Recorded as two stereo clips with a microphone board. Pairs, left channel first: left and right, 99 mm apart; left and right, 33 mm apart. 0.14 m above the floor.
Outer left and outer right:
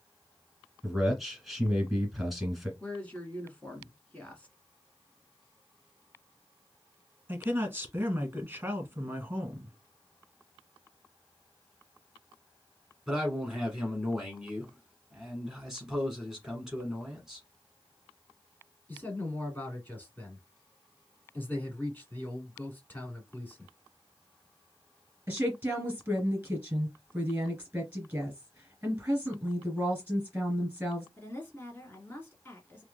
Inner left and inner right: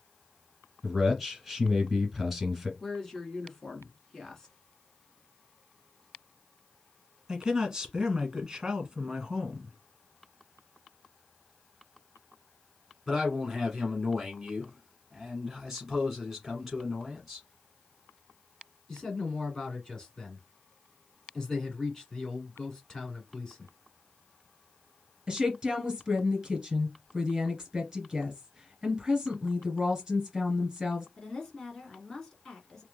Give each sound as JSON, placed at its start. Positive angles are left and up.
{"t": 0.8, "sound": "a man speaking", "side_deg": 0, "distance_m": 1.6}
{"t": 2.8, "sound": "a woman speaking", "side_deg": 15, "distance_m": 1.2}
{"t": 7.3, "sound": "a man speaking", "side_deg": -25, "distance_m": 1.2}
{"t": 13.1, "sound": "a man speaking", "side_deg": -5, "distance_m": 1.2}
{"t": 18.9, "sound": "a man speaking", "side_deg": 20, "distance_m": 1.6}
{"t": 25.3, "sound": "a woman speaking", "side_deg": -20, "distance_m": 2.5}
{"t": 31.2, "sound": "a woman speaking", "side_deg": 20, "distance_m": 2.5}